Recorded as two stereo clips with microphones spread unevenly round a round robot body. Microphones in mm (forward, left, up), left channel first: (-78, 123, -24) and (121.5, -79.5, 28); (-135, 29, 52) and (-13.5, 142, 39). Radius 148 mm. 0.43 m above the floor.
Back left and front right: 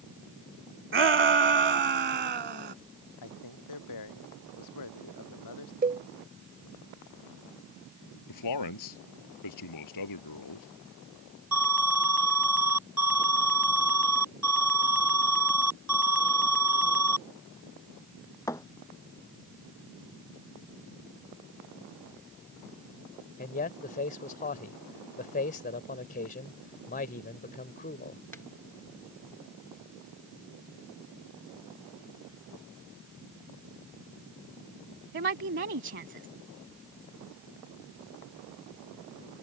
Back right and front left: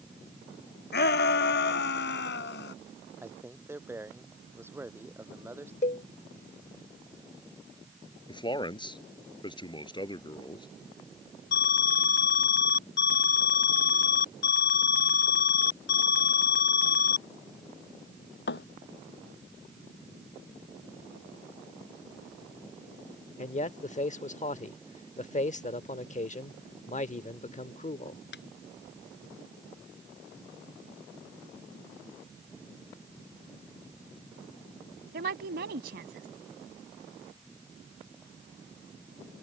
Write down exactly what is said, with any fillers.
I think their bearing was worthy of the mother's... Florence, as to most other girls, and yet the face was haughty, the face that upon occasion might even become cruel. There might be many chances.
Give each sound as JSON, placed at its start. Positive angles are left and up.
{"t": 0.9, "sound": "a shout", "azimuth_deg": -100}
{"t": 3.2, "sound": "a man speaking", "azimuth_deg": 120}
{"t": 5.8, "sound": "a cowbell", "azimuth_deg": -105}
{"t": 8.3, "sound": "a man speaking", "azimuth_deg": 160}
{"t": 11.5, "sound": "an alarm", "azimuth_deg": -135}
{"t": 18.5, "sound": "a thud", "azimuth_deg": -145}
{"t": 23.4, "sound": "a man speaking", "azimuth_deg": -175}
{"t": 28.3, "sound": "tapping", "azimuth_deg": -140}
{"t": 35.1, "sound": "a woman speaking", "azimuth_deg": 5}